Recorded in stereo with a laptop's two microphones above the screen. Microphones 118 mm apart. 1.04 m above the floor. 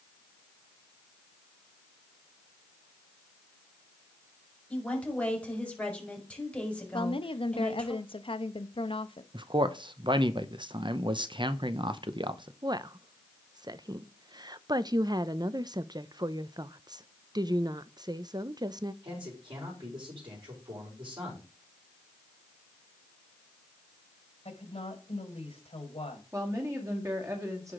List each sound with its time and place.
4.7 s a woman speaking: 10° left (ahead or behind), 5 m
6.9 s a woman speaking: 50° left (ahead or behind), 0.9 m
9.3 s a man speaking: 45° right (ahead or behind), 0.7 m
12.6 s a woman speaking: 35° right (ahead or behind), 0.6 m
19.0 s a man speaking: 45° right (ahead or behind), 4 m
24.4 s a woman speaking: 55° left (ahead or behind), 5 m
26.3 s a woman speaking: 25° right (ahead or behind), 2 m